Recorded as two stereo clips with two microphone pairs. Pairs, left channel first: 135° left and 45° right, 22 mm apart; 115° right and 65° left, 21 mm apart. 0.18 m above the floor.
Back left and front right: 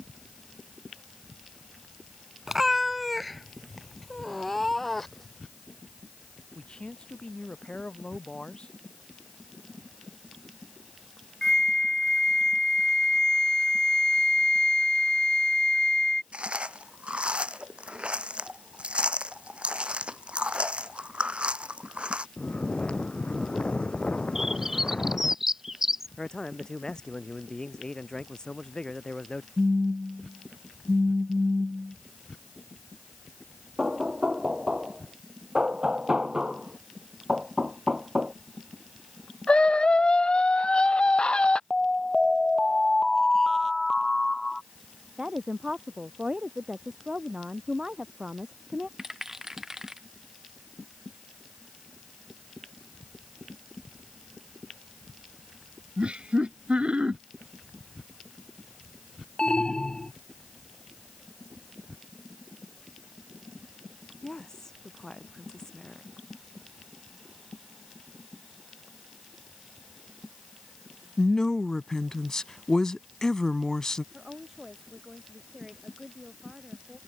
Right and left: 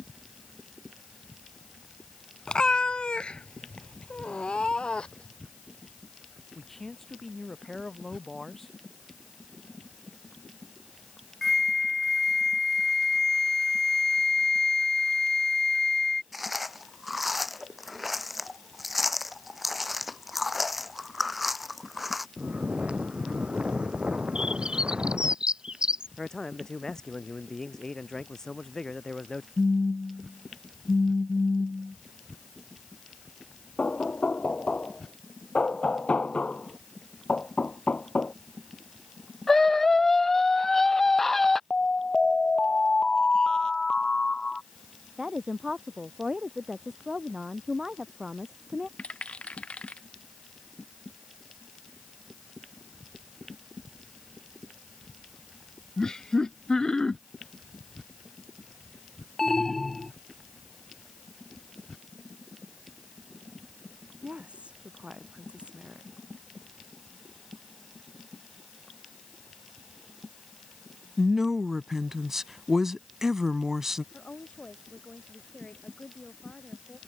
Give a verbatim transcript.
We chance to be near a pair of low bars. For a time, the two masculine human beings ate and drank with so much vigor that there was no... That is impossible, for it is the Duchess Groganon whom I have promised to marry. Yes, replied Princess Mary. No repentance was ever more sin- Her own choice was going to be carried a good deal farther for-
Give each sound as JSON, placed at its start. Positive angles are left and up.
{"t": 2.5, "sound": "a cat meowing", "azimuth_deg": -115}
{"t": 6.5, "sound": "a man speaking", "azimuth_deg": 175}
{"t": 11.4, "sound": "a flute", "azimuth_deg": 180}
{"t": 16.3, "sound": "chewing", "azimuth_deg": -15}
{"t": 22.4, "sound": "snoring", "azimuth_deg": 100}
{"t": 24.4, "sound": "a bird", "azimuth_deg": 25}
{"t": 26.2, "sound": "a man speaking", "azimuth_deg": -170}
{"t": 29.6, "sound": "a phone buzzing", "azimuth_deg": -155}
{"t": 33.8, "sound": "knocking", "azimuth_deg": -105}
{"t": 39.5, "sound": "a scream", "azimuth_deg": 175}
{"t": 41.7, "sound": "an alarm", "azimuth_deg": -155}
{"t": 45.2, "sound": "a woman speaking", "azimuth_deg": 5}
{"t": 49.0, "sound": "a rattle", "azimuth_deg": -120}
{"t": 56.0, "sound": "laughter", "azimuth_deg": -60}
{"t": 59.4, "sound": "an alarm", "azimuth_deg": 175}
{"t": 64.2, "sound": "a woman speaking", "azimuth_deg": 65}
{"t": 71.2, "sound": "a woman speaking", "azimuth_deg": 115}
{"t": 74.1, "sound": "a woman speaking", "azimuth_deg": -125}